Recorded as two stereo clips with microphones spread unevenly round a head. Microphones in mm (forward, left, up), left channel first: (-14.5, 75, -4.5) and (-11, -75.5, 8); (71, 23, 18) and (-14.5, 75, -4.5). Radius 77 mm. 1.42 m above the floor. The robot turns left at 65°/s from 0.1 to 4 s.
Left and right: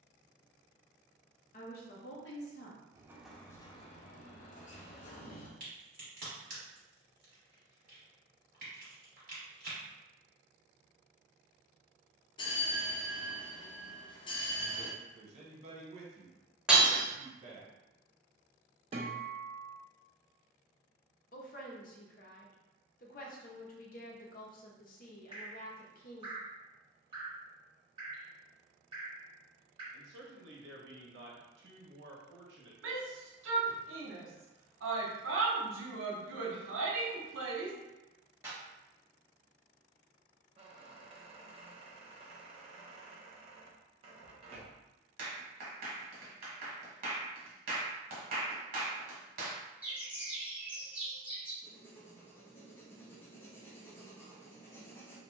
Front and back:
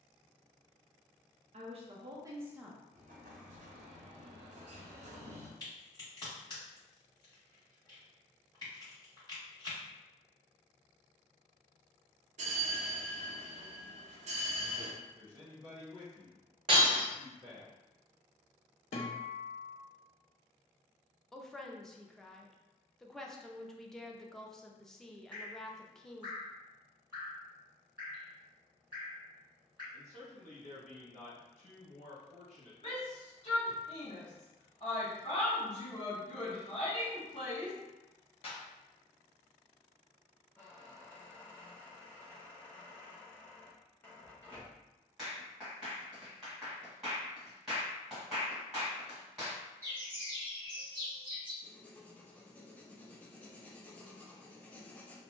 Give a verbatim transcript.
I wish the whole thing stopped. If there's anybody with you, too bad. "O friends," he cried, "the quest on which we dared the gulfs of the sea and the wrath of kings..." And certainly there be not two more fortunate... Mister Penis, I found you a good hiding place.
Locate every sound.
1.5 s a woman speaking: 135° left, 0.6 m; by 2.8 s 50° left, 0.6 m
2.9 s an explosion: 155° right, 0.5 m; by 5.5 s 135° left, 0.5 m
5.6 s a crack: 75° right, 1.7 m
12.4 s a bell: 155° left, 0.5 m
15.0 s a man speaking: 135° right, 0.8 m
16.7 s breaking glass: 165° right, 0.7 m
18.9 s a guitar: 35° right, 0.6 m
21.3 s a woman speaking: 50° left, 0.5 m
25.3 s dripping: 120° right, 1.6 m
29.9 s a man speaking: 65° right, 0.8 m
32.8 s a shout: 90° right, 0.9 m
38.4 s a clap: 20° right, 1.1 m
40.6 s a squeak: 80° right, 0.6 m
45.2 s a clap: 125° right, 1.0 m
49.8 s a bird: 135° right, 1.3 m
51.6 s writing: 15° left, 0.5 m